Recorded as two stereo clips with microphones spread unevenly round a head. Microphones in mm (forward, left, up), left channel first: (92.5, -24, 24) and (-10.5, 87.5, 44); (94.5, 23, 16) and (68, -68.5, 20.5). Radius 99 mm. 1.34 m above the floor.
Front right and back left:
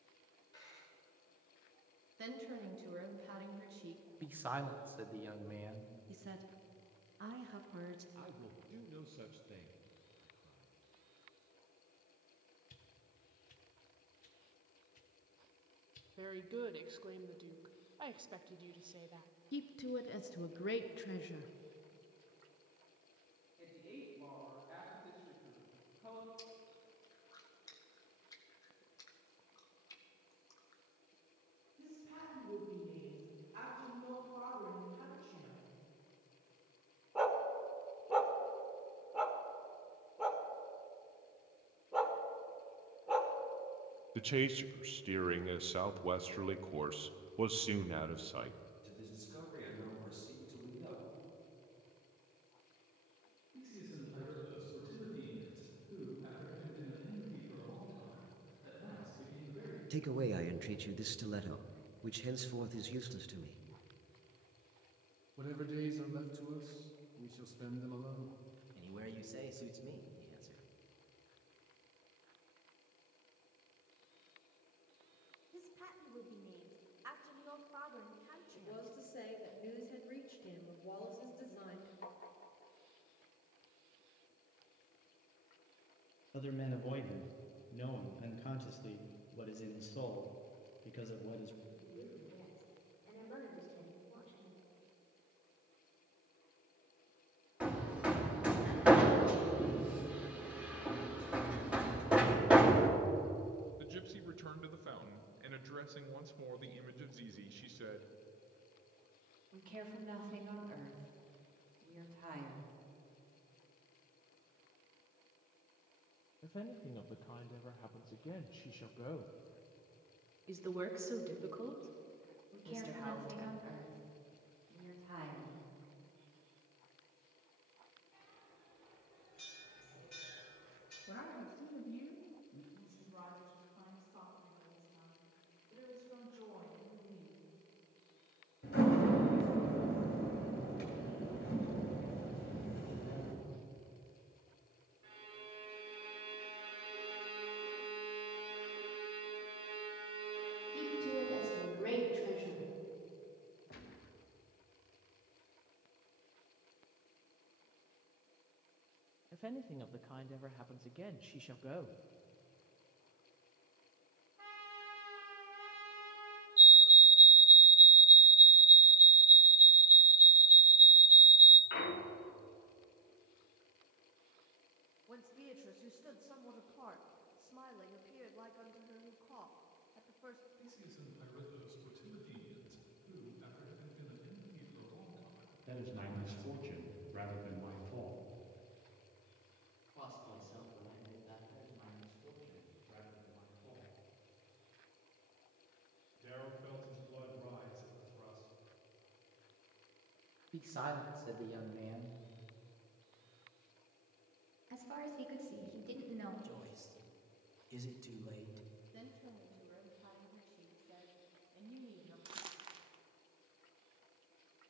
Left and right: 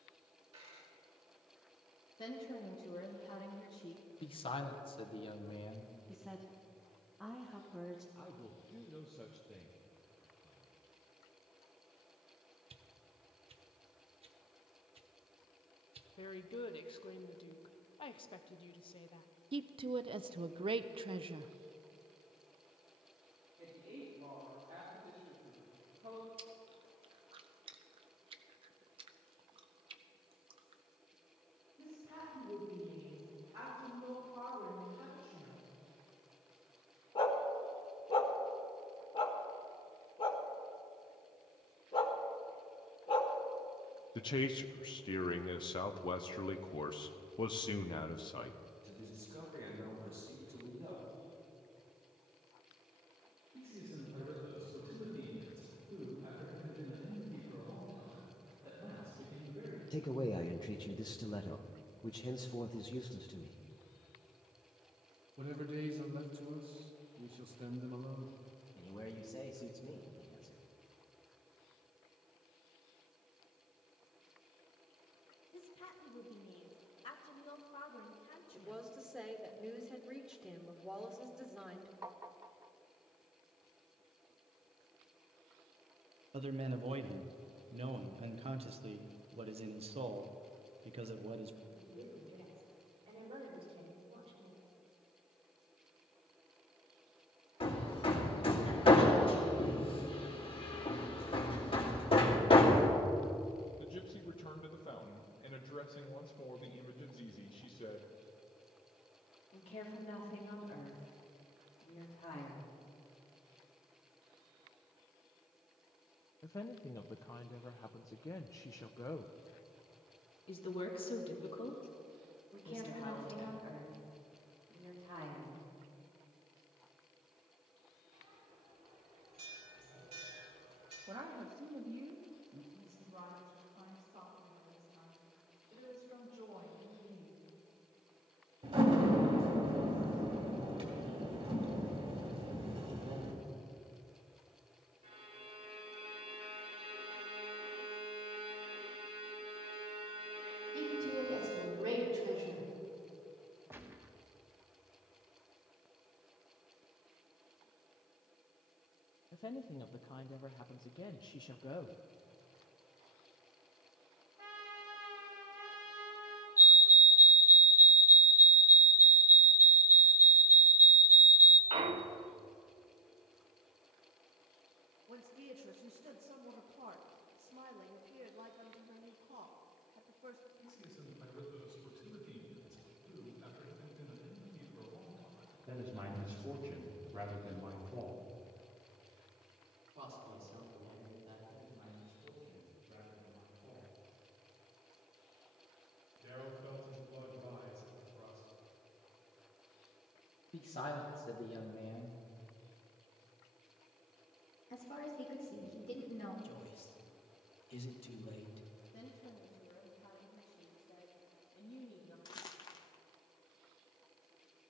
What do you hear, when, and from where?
0.5 s a dropped coin: 120° right, 2 m
2.2 s a woman speaking: 130° left, 1.4 m
4.2 s a man speaking: 55° left, 1.0 m
6.1 s a woman speaking: 165° left, 0.7 m
8.2 s a man speaking: 160° left, 0.8 m
12.7 s a whoosh: 95° right, 0.8 m
16.2 s a woman speaking: 75° left, 0.8 m
19.5 s a woman speaking: 80° right, 0.5 m
23.6 s a woman speaking: 145° right, 2.5 m
26.4 s chewing: 125° right, 0.5 m
31.8 s a woman speaking: 175° right, 4.5 m
37.1 s a dog barking: 50° left, 1.8 m
44.1 s a man speaking: 80° left, 0.6 m
48.8 s a man speaking: 165° right, 6 m
53.5 s a man speaking: 160° right, 4.5 m
59.9 s a man speaking: 145° left, 0.6 m
65.4 s a man speaking: 155° right, 1.1 m
68.8 s a man speaking: 145° left, 1.3 m
75.5 s a woman speaking: 60° left, 1.6 m
78.5 s a woman speaking: 25° right, 1.3 m
82.0 s tapping: 75° right, 0.5 m
86.3 s a man speaking: 100° right, 0.8 m
91.6 s a woman speaking: 110° right, 5.5 m
97.6 s hammering: 50° left, 2.5 m
103.8 s a man speaking: 135° left, 0.9 m
109.5 s a woman speaking: 100° left, 2.5 m
116.4 s a woman speaking: 15° left, 0.7 m
120.5 s a woman speaking: 60° left, 2 m
122.5 s a woman speaking: 165° right, 3 m
128.1 s a bell: 135° right, 5 m
131.1 s a woman speaking: 70° right, 1.3 m
132.7 s a woman speaking: 155° right, 5 m
138.6 s a door slam: 90° right, 3 m
145.0 s a violin: 165° right, 0.7 m
150.7 s a woman speaking: 130° right, 4 m
153.7 s a gunshot: 55° right, 1.0 m
159.3 s a woman speaking: 45° left, 0.6 m
164.4 s a trumpet: 160° right, 1.6 m
166.6 s a fire alarm: 150° right, 0.8 m
171.7 s a clunk: 80° right, 0.8 m
175.1 s a woman speaking: 145° right, 1.1 m
180.6 s a man speaking: 160° left, 6 m
185.7 s a man speaking: straight behind, 3 m
189.9 s a woman speaking: 110° right, 3.5 m
191.5 s a man speaking: 160° right, 5.5 m
196.2 s a man speaking: 160° right, 5.5 m
200.5 s a man speaking: 110° left, 1.1 m
204.7 s a woman speaking: 120° left, 2.5 m
206.4 s a man speaking: 65° left, 1.8 m
208.9 s a woman speaking: 115° left, 1.9 m
212.2 s crumpling: 105° left, 0.6 m